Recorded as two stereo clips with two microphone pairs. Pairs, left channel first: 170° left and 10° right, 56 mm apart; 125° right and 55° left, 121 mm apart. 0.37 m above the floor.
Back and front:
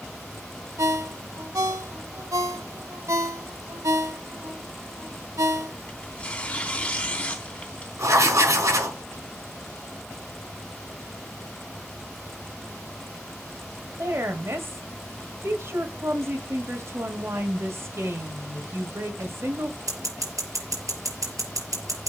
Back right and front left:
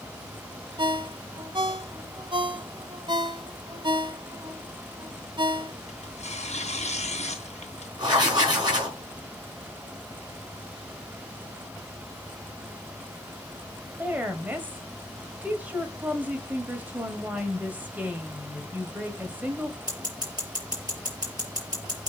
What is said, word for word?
There, miss. Use your clumsy fingers to unwind this game. If you break a single...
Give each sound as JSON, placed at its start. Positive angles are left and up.
{"t": 0.8, "sound": "a ringtone", "azimuth_deg": 5, "distance_m": 0.8}
{"t": 5.9, "sound": "tearing paper", "azimuth_deg": -125, "distance_m": 3.0}
{"t": 8.0, "sound": "writing", "azimuth_deg": 5, "distance_m": 4.5}
{"t": 14.0, "sound": "a woman speaking", "azimuth_deg": -15, "distance_m": 1.7}
{"t": 19.9, "sound": "scissors", "azimuth_deg": 0, "distance_m": 5.0}